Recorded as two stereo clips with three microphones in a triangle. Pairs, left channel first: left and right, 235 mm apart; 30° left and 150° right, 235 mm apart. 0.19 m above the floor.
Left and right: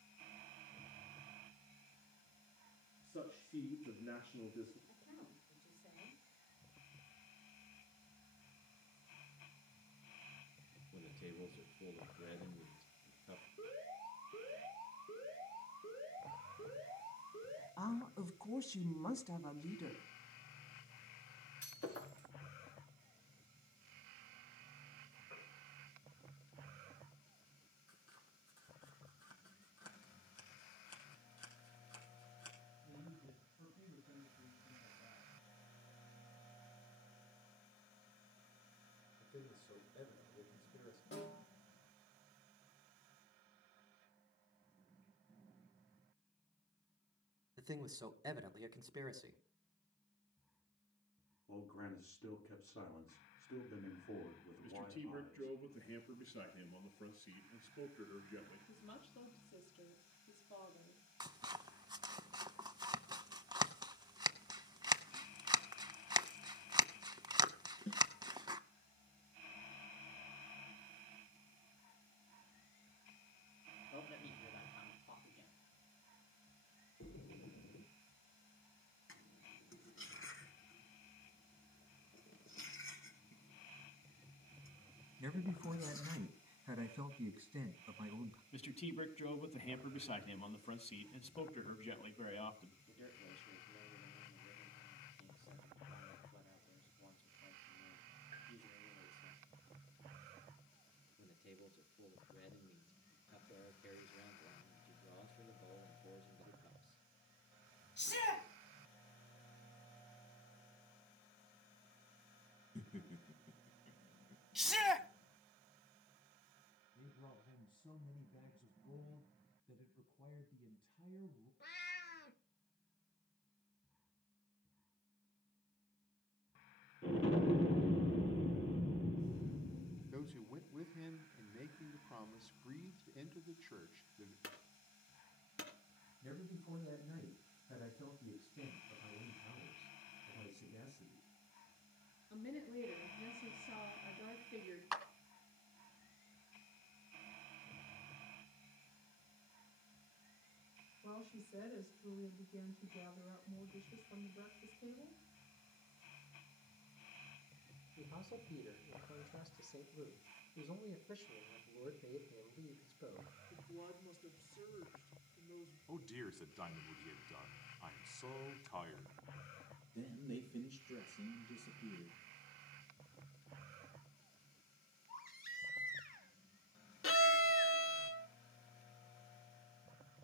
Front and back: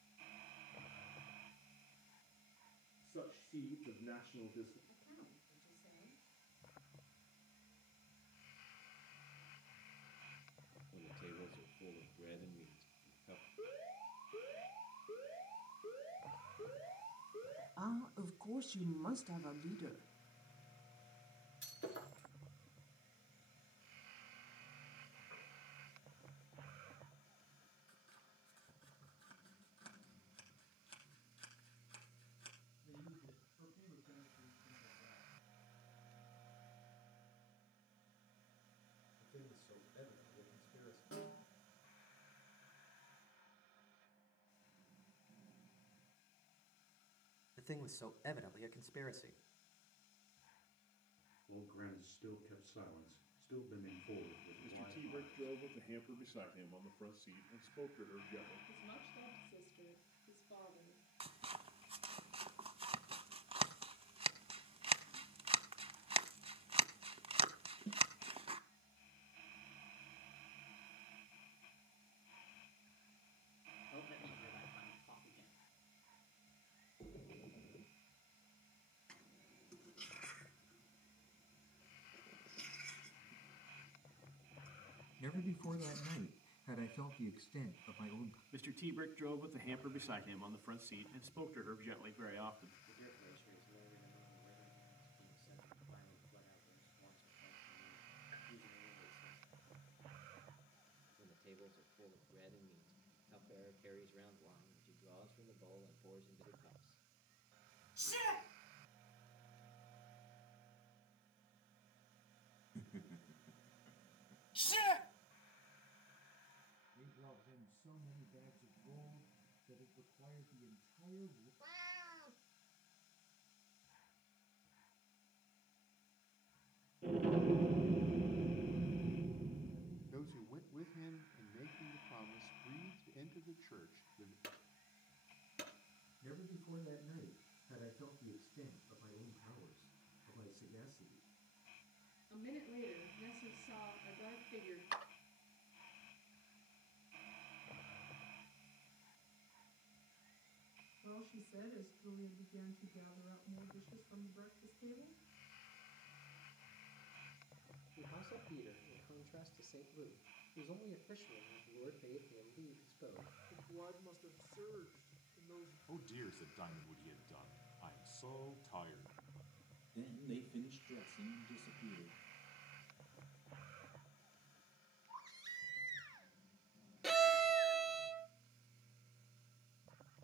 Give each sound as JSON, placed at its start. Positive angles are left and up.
{"t": 3.0, "sound": "a man speaking", "azimuth_deg": 65, "distance_m": 2.5}
{"t": 4.9, "sound": "a woman speaking", "azimuth_deg": 55, "distance_m": 9.0}
{"t": 10.9, "sound": "a man speaking", "azimuth_deg": 80, "distance_m": 3.5}
{"t": 13.6, "sound": "an alarm", "azimuth_deg": 90, "distance_m": 5.0}
{"t": 17.8, "sound": "a woman speaking", "azimuth_deg": 155, "distance_m": 1.6}
{"t": 21.6, "sound": "breaking glass", "azimuth_deg": 70, "distance_m": 6.0}
{"t": 25.3, "sound": "a piano", "azimuth_deg": 55, "distance_m": 5.5}
{"t": 27.9, "sound": "scissors", "azimuth_deg": 95, "distance_m": 4.5}
{"t": 32.8, "sound": "a man speaking", "azimuth_deg": 50, "distance_m": 8.0}
{"t": 39.2, "sound": "a man speaking", "azimuth_deg": 60, "distance_m": 8.5}
{"t": 41.1, "sound": "a snare drum", "azimuth_deg": 50, "distance_m": 7.5}
{"t": 47.6, "sound": "a man speaking", "azimuth_deg": -35, "distance_m": 1.1}
{"t": 51.5, "sound": "a man speaking", "azimuth_deg": 70, "distance_m": 8.5}
{"t": 54.6, "sound": "a man speaking", "azimuth_deg": 105, "distance_m": 4.0}
{"t": 58.7, "sound": "a woman speaking", "azimuth_deg": 70, "distance_m": 5.0}
{"t": 61.2, "sound": "scissors", "azimuth_deg": -135, "distance_m": 0.6}
{"t": 67.9, "sound": "a snare drum", "azimuth_deg": 95, "distance_m": 2.5}
{"t": 73.9, "sound": "a man speaking", "azimuth_deg": 75, "distance_m": 9.0}
{"t": 77.0, "sound": "a splash", "azimuth_deg": 95, "distance_m": 1.2}
{"t": 79.1, "sound": "cutlery clinking", "azimuth_deg": 115, "distance_m": 1.9}
{"t": 85.2, "sound": "a man speaking", "azimuth_deg": -25, "distance_m": 1.5}
{"t": 88.5, "sound": "a man speaking", "azimuth_deg": 135, "distance_m": 1.6}
{"t": 92.9, "sound": "a man speaking", "azimuth_deg": 70, "distance_m": 5.5}
{"t": 98.3, "sound": "a bell", "azimuth_deg": 145, "distance_m": 2.5}
{"t": 101.2, "sound": "a man speaking", "azimuth_deg": 125, "distance_m": 3.5}
{"t": 108.0, "sound": "a shout", "azimuth_deg": 45, "distance_m": 9.0}
{"t": 112.8, "sound": "laughter", "azimuth_deg": 100, "distance_m": 1.4}
{"t": 114.5, "sound": "a shout", "azimuth_deg": -5, "distance_m": 1.1}
{"t": 117.0, "sound": "a man speaking", "azimuth_deg": 160, "distance_m": 2.5}
{"t": 121.6, "sound": "a cat meowing", "azimuth_deg": 135, "distance_m": 0.8}
{"t": 127.0, "sound": "an explosion", "azimuth_deg": 155, "distance_m": 3.0}
{"t": 130.1, "sound": "a man speaking", "azimuth_deg": -5, "distance_m": 1.2}
{"t": 134.4, "sound": "a clunk", "azimuth_deg": 75, "distance_m": 3.5}
{"t": 136.2, "sound": "a man speaking", "azimuth_deg": 50, "distance_m": 8.0}
{"t": 142.3, "sound": "a woman speaking", "azimuth_deg": 65, "distance_m": 2.5}
{"t": 144.9, "sound": "a clap", "azimuth_deg": 180, "distance_m": 1.8}
{"t": 151.0, "sound": "a woman speaking", "azimuth_deg": 55, "distance_m": 8.0}
{"t": 158.0, "sound": "a man speaking", "azimuth_deg": 80, "distance_m": 6.5}
{"t": 163.5, "sound": "a woman speaking", "azimuth_deg": 135, "distance_m": 3.0}
{"t": 165.9, "sound": "a man speaking", "azimuth_deg": 0, "distance_m": 1.2}
{"t": 169.9, "sound": "a man speaking", "azimuth_deg": 95, "distance_m": 5.5}
{"t": 175.1, "sound": "a baby crying", "azimuth_deg": 140, "distance_m": 2.5}
{"t": 177.0, "sound": "a violin", "azimuth_deg": 120, "distance_m": 0.5}